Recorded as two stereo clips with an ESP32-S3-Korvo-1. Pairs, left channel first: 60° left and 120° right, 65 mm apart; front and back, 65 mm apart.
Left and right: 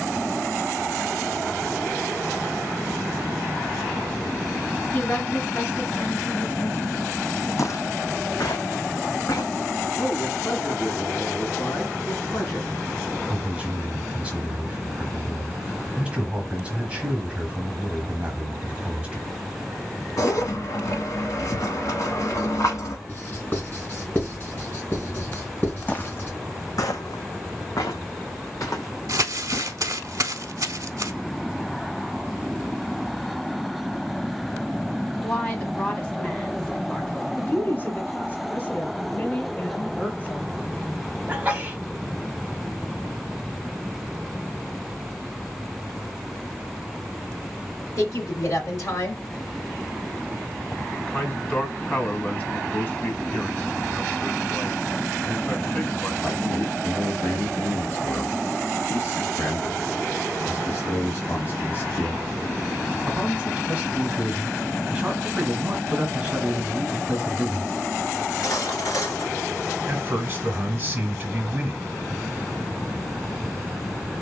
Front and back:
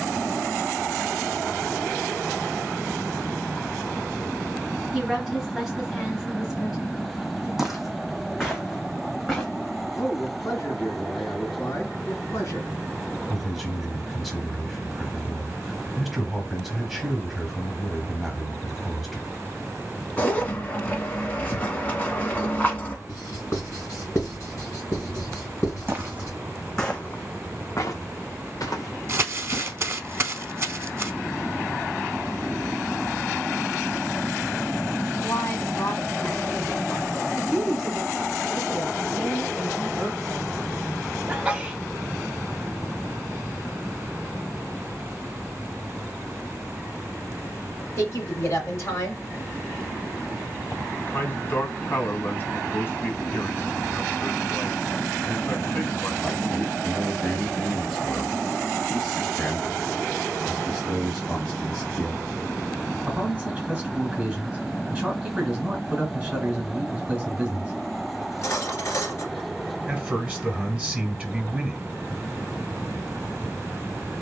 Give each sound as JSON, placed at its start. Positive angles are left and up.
{"t": 4.9, "sound": "a woman speaking", "azimuth_deg": 85, "distance_m": 1.3}
{"t": 7.6, "sound": "footsteps", "azimuth_deg": 95, "distance_m": 0.6}
{"t": 9.9, "sound": "a man speaking", "azimuth_deg": 20, "distance_m": 2.0}
{"t": 13.3, "sound": "a man speaking", "azimuth_deg": -95, "distance_m": 1.0}
{"t": 20.2, "sound": "a zipper", "azimuth_deg": 60, "distance_m": 1.2}
{"t": 23.1, "sound": "writing", "azimuth_deg": 20, "distance_m": 2.5}
{"t": 25.9, "sound": "footsteps", "azimuth_deg": 125, "distance_m": 0.7}
{"t": 29.1, "sound": "crumpling", "azimuth_deg": -135, "distance_m": 0.6}
{"t": 35.2, "sound": "a woman speaking", "azimuth_deg": 0, "distance_m": 1.3}
{"t": 37.4, "sound": "a woman speaking", "azimuth_deg": 90, "distance_m": 1.4}
{"t": 41.3, "sound": "a sneeze", "azimuth_deg": -150, "distance_m": 1.0}
{"t": 48.0, "sound": "a woman speaking", "azimuth_deg": 35, "distance_m": 2.0}
{"t": 51.0, "sound": "a man speaking", "azimuth_deg": 20, "distance_m": 1.2}
{"t": 56.2, "sound": "a man speaking", "azimuth_deg": 75, "distance_m": 1.3}
{"t": 63.1, "sound": "a man speaking", "azimuth_deg": -175, "distance_m": 1.6}
{"t": 68.2, "sound": "cutlery clinking", "azimuth_deg": 40, "distance_m": 1.7}
{"t": 69.9, "sound": "a man speaking", "azimuth_deg": -135, "distance_m": 1.1}